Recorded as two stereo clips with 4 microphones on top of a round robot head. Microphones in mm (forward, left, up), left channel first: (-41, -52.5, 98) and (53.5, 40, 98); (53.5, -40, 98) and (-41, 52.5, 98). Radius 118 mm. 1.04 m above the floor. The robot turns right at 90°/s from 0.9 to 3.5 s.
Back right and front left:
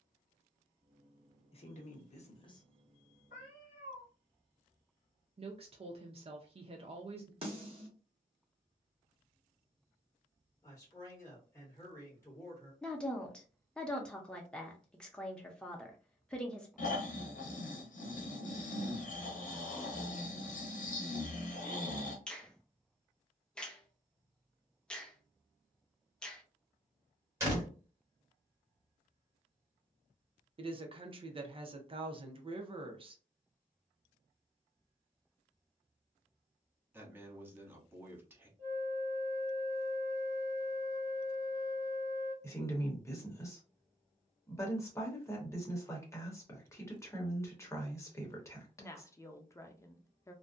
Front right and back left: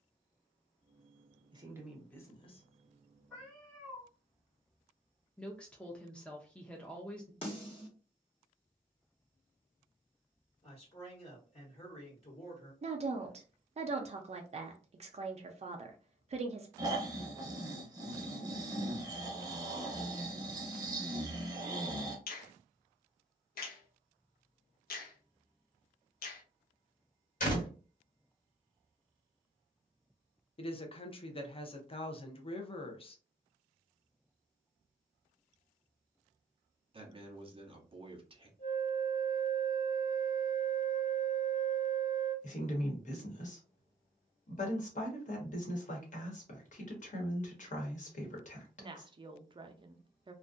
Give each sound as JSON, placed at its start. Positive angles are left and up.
{"t": 1.5, "sound": "a woman speaking", "azimuth_deg": -175, "distance_m": 0.9}
{"t": 3.3, "sound": "a cat meowing", "azimuth_deg": -130, "distance_m": 1.3}
{"t": 5.4, "sound": "a woman speaking", "azimuth_deg": 35, "distance_m": 0.5}
{"t": 7.4, "sound": "a snare drum", "azimuth_deg": 0, "distance_m": 1.3}
{"t": 10.6, "sound": "a man speaking", "azimuth_deg": -75, "distance_m": 1.2}
{"t": 12.8, "sound": "a woman speaking", "azimuth_deg": 140, "distance_m": 0.5}
{"t": 16.8, "sound": "snoring", "azimuth_deg": -160, "distance_m": 0.6}
{"t": 22.3, "sound": "a finger snap", "azimuth_deg": -50, "distance_m": 0.6}
{"t": 27.4, "sound": "a door slam", "azimuth_deg": -25, "distance_m": 1.5}
{"t": 30.6, "sound": "a woman speaking", "azimuth_deg": 0, "distance_m": 0.6}
{"t": 36.9, "sound": "a man speaking", "azimuth_deg": 110, "distance_m": 0.9}
{"t": 38.6, "sound": "a flute", "azimuth_deg": -30, "distance_m": 0.7}
{"t": 42.4, "sound": "a woman speaking", "azimuth_deg": -70, "distance_m": 1.1}
{"t": 48.8, "sound": "a woman speaking", "azimuth_deg": 165, "distance_m": 0.6}